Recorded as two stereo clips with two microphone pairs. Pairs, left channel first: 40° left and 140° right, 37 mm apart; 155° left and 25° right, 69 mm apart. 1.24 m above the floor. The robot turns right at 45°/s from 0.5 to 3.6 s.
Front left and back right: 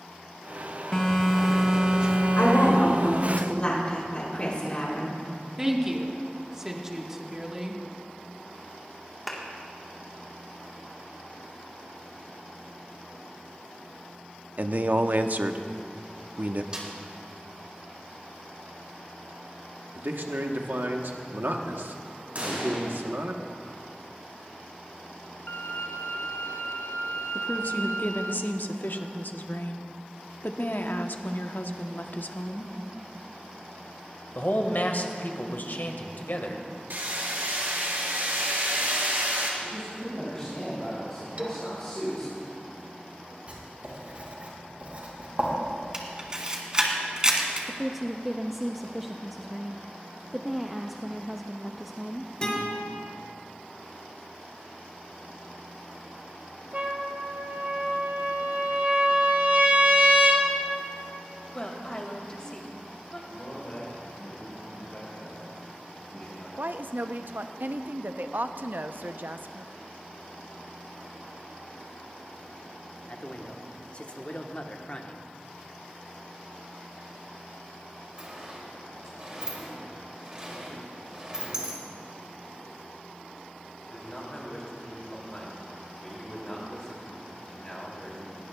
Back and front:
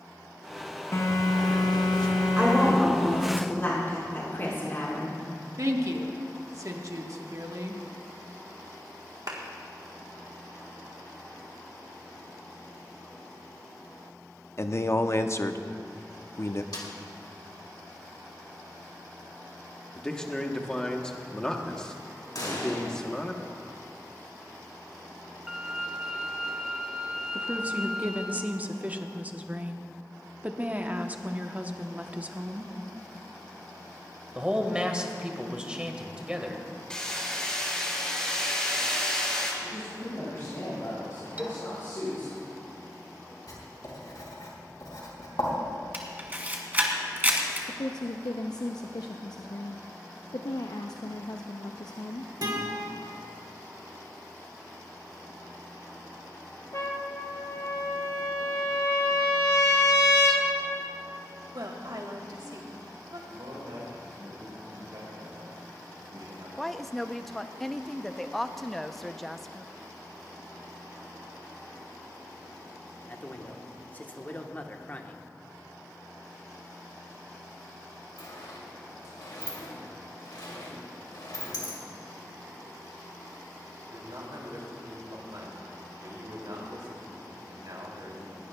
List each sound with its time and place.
0.9 s a phone buzzing: 110° left, 0.9 m; by 3.4 s 140° right, 0.9 m
2.4 s a woman speaking: 40° left, 4.5 m; by 5.2 s 100° left, 4.5 m
5.6 s a woman speaking: 65° right, 1.3 m
9.3 s a clap: 45° right, 2 m
14.6 s a man speaking: 165° right, 0.6 m
16.7 s a snare drum: 155° left, 1.9 m
19.9 s a man speaking: 125° right, 1.0 m
22.4 s a pop: 175° left, 5 m
25.5 s a violin: 50° left, 0.7 m
27.4 s a woman speaking: 40° left, 0.8 m
34.4 s a man speaking: 45° left, 1.5 m
36.9 s hammering: 130° right, 3 m
39.6 s a man speaking: 115° left, 6 m
41.4 s a man speaking: 90° right, 1.5 m
43.5 s writing: 175° left, 3.5 m
45.9 s a camera shutter: 85° right, 1.7 m
47.7 s a woman speaking: 135° left, 0.5 m
52.4 s a guitar: 20° right, 3 m
56.7 s a trumpet: straight behind, 1.7 m
61.5 s a woman speaking: 20° right, 1.9 m
63.3 s a man speaking: 20° right, 3.5 m
66.6 s a woman speaking: 115° right, 0.5 m
73.1 s a man speaking: 90° left, 1.0 m
78.2 s a sliding door: 155° left, 2.5 m
83.8 s a man speaking: 30° right, 3 m